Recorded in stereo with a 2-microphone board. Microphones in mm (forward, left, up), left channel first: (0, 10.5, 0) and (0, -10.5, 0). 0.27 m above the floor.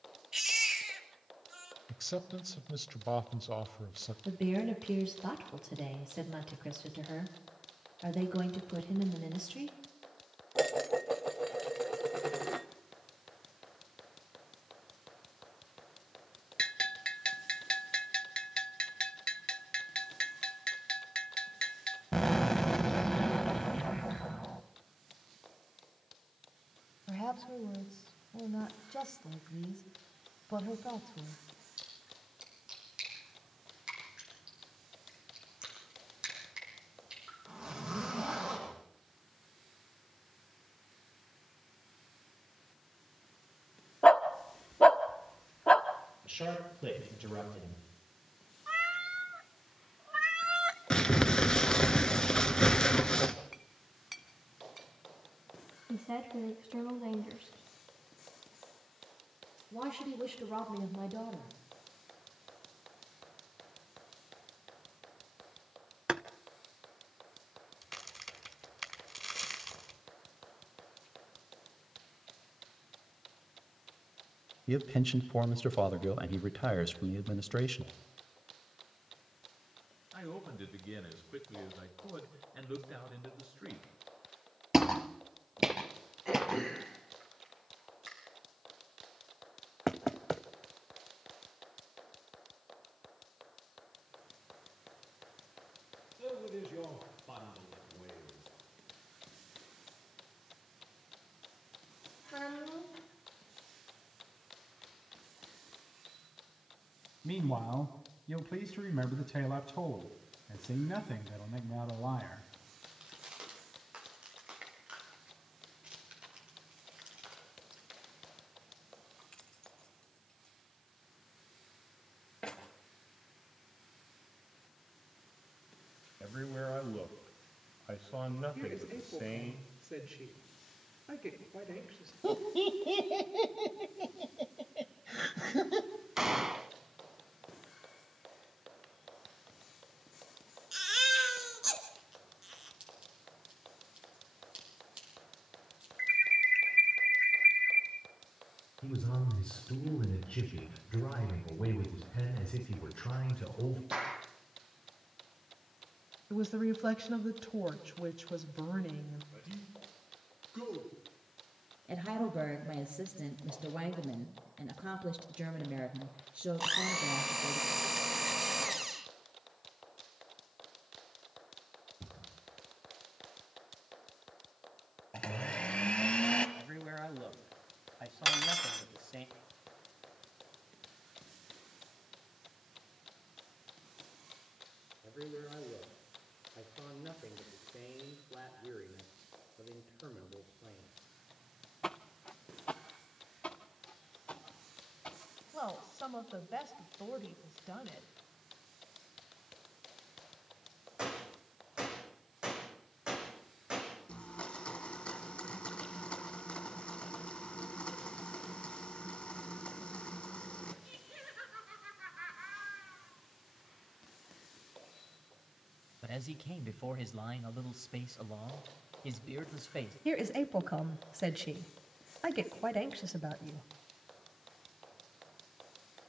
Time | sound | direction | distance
0.3 | a baby crying | 25° right (ahead or behind) | 2.5 m
1.9 | a man speaking | 5° left (ahead or behind) | 1.0 m
4.2 | a woman speaking | 30° right (ahead or behind) | 5.5 m
10.6 | dishes clattering | 10° right (ahead or behind) | 0.8 m
16.6 | a bell | 55° left (ahead or behind) | 0.6 m
22.1 | an explosion | 20° left (ahead or behind) | 1.1 m
27.1 | a woman speaking | 30° left (ahead or behind) | 1.7 m
31.8 | a splash | 50° right (ahead or behind) | 7.5 m
37.5 | a zipper | 60° right (ahead or behind) | 9.5 m
44.0 | a dog barking | 65° left (ahead or behind) | 1.3 m
46.2 | a man speaking | 80° right | 7.5 m
48.7 | a cat meowing | 60° right (ahead or behind) | 0.6 m
50.9 | crumpling | 35° left (ahead or behind) | 1.3 m
53.5 | a clink | centre (ahead or behind) | 1.6 m
55.9 | a woman speaking | 50° right (ahead or behind) | 1.7 m
59.7 | a woman speaking | 35° right (ahead or behind) | 4 m
66.1 | boiling | 45° right (ahead or behind) | 0.8 m
67.8 | a crack | 5° left (ahead or behind) | 2 m
74.7 | a man speaking | 15° left (ahead or behind) | 0.9 m
80.1 | a man speaking | 45° right (ahead or behind) | 3.5 m
84.7 | a clap | 25° right (ahead or behind) | 5.5 m
86.2 | throat clearing | 30° right (ahead or behind) | 8.5 m
89.9 | knocking | 15° left (ahead or behind) | 0.8 m
96.2 | a man speaking | 30° right (ahead or behind) | 6 m
102.2 | a child speaking | 10° left (ahead or behind) | 7 m
107.2 | a man speaking | 15° left (ahead or behind) | 1.8 m
112.8 | footsteps | 60° right (ahead or behind) | 4.5 m
119.3 | keys jangling | 40° left (ahead or behind) | 4 m
126.2 | a man speaking | 10° right (ahead or behind) | 1.6 m
128.6 | a woman speaking | 35° right (ahead or behind) | 4.5 m
132.2 | laughter | 5° right (ahead or behind) | 1.6 m
136.2 | a gunshot | 20° right (ahead or behind) | 0.7 m
140.7 | a baby crying | 20° right (ahead or behind) | 2 m
142.8 | scissors | 65° right (ahead or behind) | 9 m
146.0 | an alarm | 30° right (ahead or behind) | 3.5 m
148.8 | a man speaking | 55° left (ahead or behind) | 3.5 m
153.9 | a clap | 80° right | 9.5 m
156.3 | a woman speaking | 20° right (ahead or behind) | 1.3 m
159.3 | a man speaking | 70° right (ahead or behind) | 9 m
161.9 | a woman speaking | 70° right (ahead or behind) | 3.5 m
166.6 | a blender | 10° right (ahead or behind) | 0.7 m
172.0 | a cupboard door | 25° right (ahead or behind) | 5 m
175.1 | a blender | 75° left (ahead or behind) | 1.8 m
176.6 | a man speaking | 45° right (ahead or behind) | 2.5 m
178.2 | cutlery clinking | centre (ahead or behind) | 0.5 m
185.0 | a man speaking | 25° right (ahead or behind) | 3 m
191.8 | footsteps | 20° left (ahead or behind) | 0.9 m
195.5 | a woman speaking | 5° right (ahead or behind) | 1.7 m
201.0 | a gunshot | 50° right (ahead or behind) | 8 m
204.1 | a blender | 80° left | 2.5 m
210.8 | laughter | 65° right (ahead or behind) | 4 m
216.0 | a man speaking | 15° right (ahead or behind) | 1.0 m
220.1 | a woman speaking | 10° right (ahead or behind) | 1.2 m